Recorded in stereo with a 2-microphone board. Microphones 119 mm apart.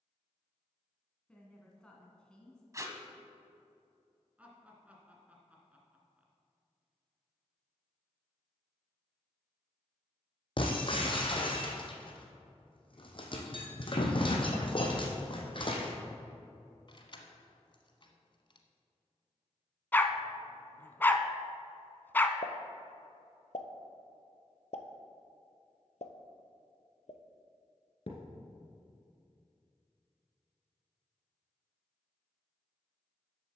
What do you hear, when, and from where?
1.3 s a woman speaking: 5° left (ahead or behind), 2 m
2.7 s tape being pulled: 25° right (ahead or behind), 1.0 m
4.4 s laughter: 10° right (ahead or behind), 2 m
10.6 s breaking glass: 45° left (ahead or behind), 1.6 m
16.9 s keys jangling: 45° left (ahead or behind), 1.0 m
19.9 s a dog barking: 15° left (ahead or behind), 0.6 m
22.4 s a pop: 70° left (ahead or behind), 0.9 m
28.1 s a thud: 60° left (ahead or behind), 1.6 m